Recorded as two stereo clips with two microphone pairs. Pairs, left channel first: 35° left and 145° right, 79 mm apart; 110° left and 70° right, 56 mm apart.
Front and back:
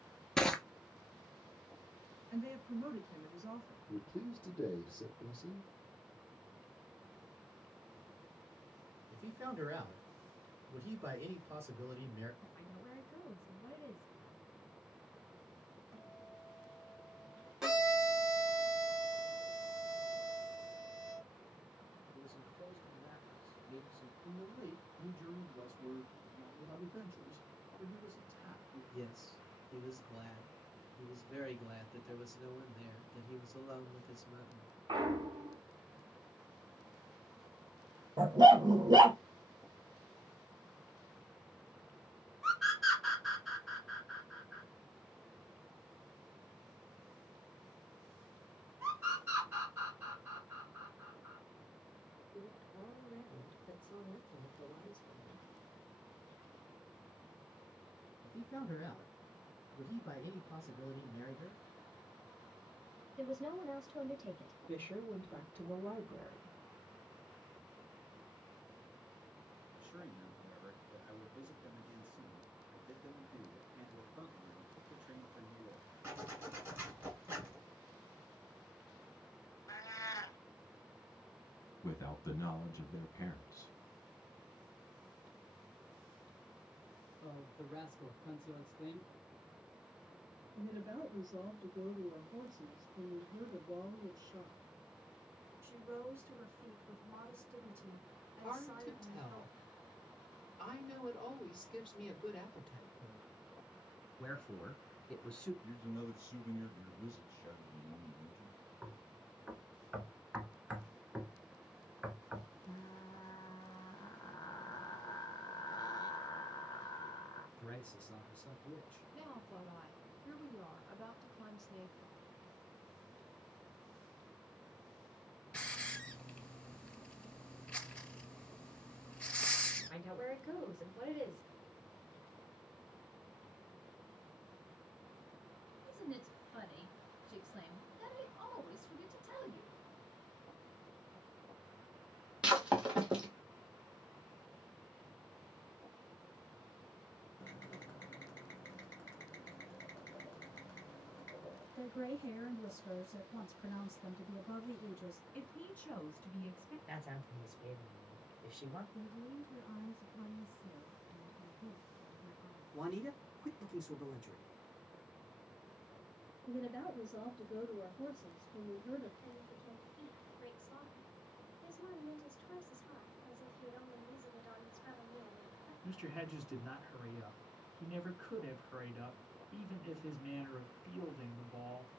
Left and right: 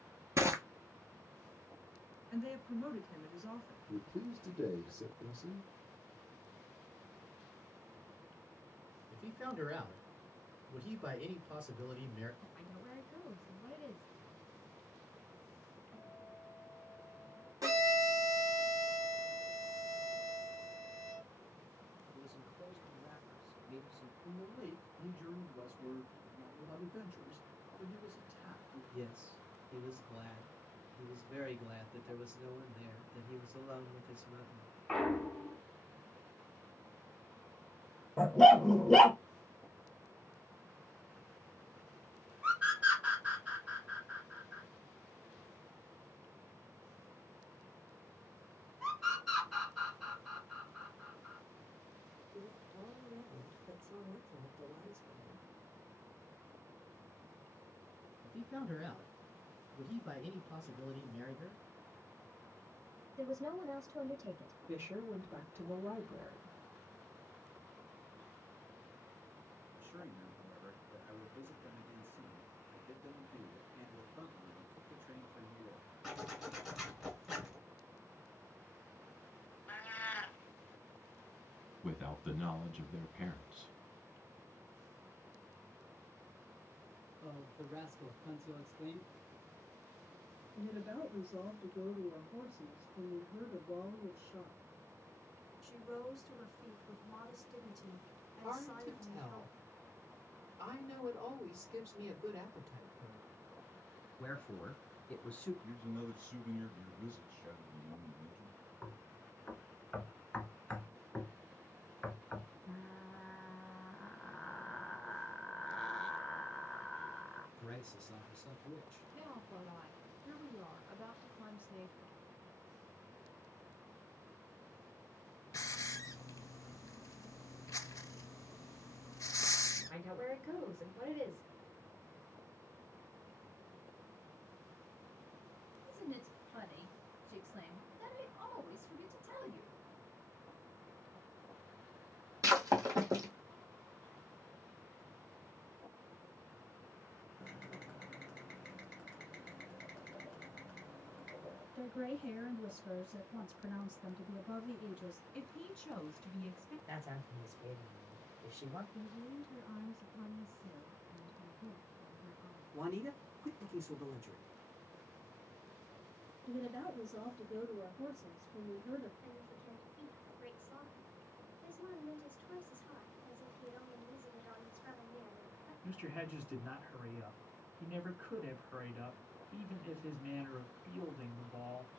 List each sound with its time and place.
0.4 s crushing: 50° right, 0.6 m
2.3 s a woman speaking: 145° right, 1.8 m
3.9 s a man speaking: 35° right, 1.9 m
9.1 s a man speaking: 115° right, 1.7 m
12.4 s a woman speaking: 30° left, 1.2 m
15.9 s a guitar: 120° right, 1.6 m
17.6 s a violin: 65° right, 1.2 m
22.1 s a man speaking: 10° right, 1.6 m
24.2 s a man speaking: 115° right, 1.2 m
28.9 s a man speaking: 50° right, 1.1 m
34.9 s a clunk: 170° right, 0.6 m
38.2 s a dog barking: 165° right, 0.8 m
42.4 s a scream: 55° right, 1.1 m
48.8 s a scream: 150° right, 1.4 m
52.3 s a woman speaking: 45° right, 2.5 m
58.2 s a man speaking: 10° left, 1.7 m
63.2 s a woman speaking: 60° right, 2.5 m
64.7 s a woman speaking: 30° right, 2 m
69.8 s a man speaking: 80° right, 1.3 m
76.0 s a zipper: 145° right, 1.8 m
79.7 s a cat meowing: 60° left, 0.6 m
81.8 s a man speaking: straight ahead, 1.7 m
87.2 s a man speaking: 45° right, 2.0 m
90.5 s a woman speaking: 130° right, 2 m
95.6 s a woman speaking: 165° right, 1.8 m
98.4 s a woman speaking: 45° right, 2.5 m
104.2 s a man speaking: 95° left, 1.4 m
105.6 s a man speaking: 20° right, 2.5 m
108.8 s knocking: 155° left, 0.9 m
112.7 s frying: 30° left, 0.6 m
117.6 s a man speaking: 70° left, 1.5 m
119.1 s a woman speaking: 45° right, 1.2 m
125.5 s a hiss: 110° left, 0.5 m
129.8 s a woman speaking: 70° right, 2.5 m
135.8 s a woman speaking: 75° right, 1.5 m
142.4 s breaking glass: 70° right, 1.3 m
147.4 s typing on a keyboard: 10° right, 1.7 m
151.8 s a woman speaking: 10° right, 2 m
155.3 s a woman speaking: 65° left, 1.1 m
156.9 s a man speaking: 60° right, 2 m
158.9 s a woman speaking: 30° left, 1.4 m
162.7 s a man speaking: 65° right, 2 m
166.5 s a woman speaking: 55° right, 2 m
169.2 s a woman speaking: 30° right, 1.7 m
175.8 s a man speaking: 75° right, 1.4 m